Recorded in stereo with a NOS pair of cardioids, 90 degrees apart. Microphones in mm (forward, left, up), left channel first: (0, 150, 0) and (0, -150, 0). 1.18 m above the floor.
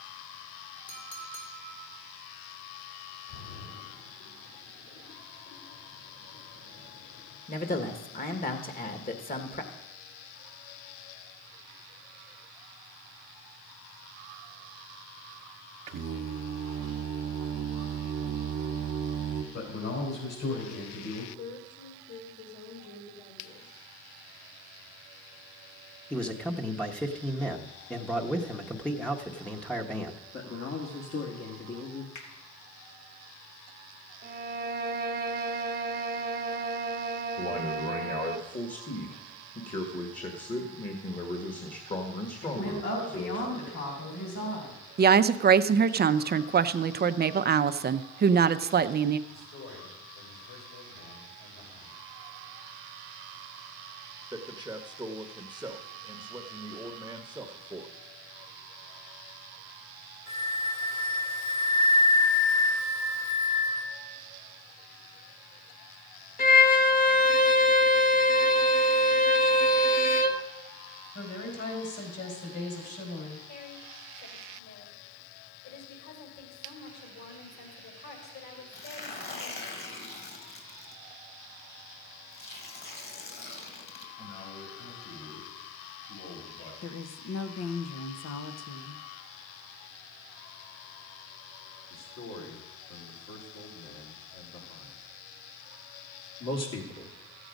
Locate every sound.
0.9 s a clink: 70° left, 3 m
3.3 s a splash: 60° left, 6.5 m
7.5 s a man speaking: 30° left, 1.9 m
15.9 s singing: 65° right, 1.2 m
19.5 s a man speaking: 50° left, 4.5 m
21.4 s a woman speaking: 70° left, 3.5 m
26.1 s a man speaking: 5° left, 1.1 m
30.3 s a man speaking: 45° left, 2.0 m
32.1 s a finger snap: 70° left, 2.5 m
34.2 s a violin: 35° right, 1.0 m
37.4 s a man speaking: 25° left, 1.7 m
42.4 s a woman speaking: 65° left, 6.5 m
45.0 s a woman speaking: 35° right, 0.6 m
49.3 s a man speaking: 65° left, 6.5 m
54.3 s a man speaking: 5° right, 1.2 m
60.3 s a flute: 60° left, 5 m
66.4 s a violin: 30° left, 1.2 m
71.2 s a woman speaking: 55° left, 5 m
73.5 s a woman speaking: 60° left, 5.5 m
78.7 s tearing paper: 35° left, 2.5 m
84.2 s a man speaking: 65° left, 6 m
86.8 s a woman speaking: 60° left, 1.2 m
91.9 s a man speaking: 65° left, 3.5 m
96.4 s a man speaking: 60° left, 3 m